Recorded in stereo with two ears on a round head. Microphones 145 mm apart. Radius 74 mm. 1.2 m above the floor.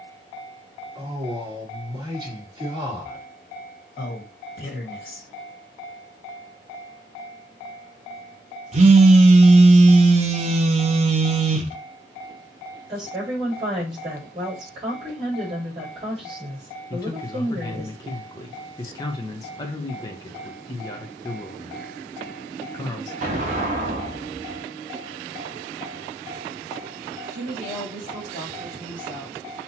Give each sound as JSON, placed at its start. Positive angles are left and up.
{"t": 0.9, "sound": "a man speaking", "side_deg": -30, "distance_m": 3.5}
{"t": 4.0, "sound": "a man speaking", "side_deg": 60, "distance_m": 1.5}
{"t": 8.7, "sound": "a phone buzzing", "side_deg": -40, "distance_m": 0.7}
{"t": 12.9, "sound": "a woman speaking", "side_deg": -40, "distance_m": 3.5}
{"t": 16.9, "sound": "a man speaking", "side_deg": 25, "distance_m": 0.6}
{"t": 23.2, "sound": "an explosion", "side_deg": -50, "distance_m": 1.3}
{"t": 27.3, "sound": "a woman speaking", "side_deg": -55, "distance_m": 4.0}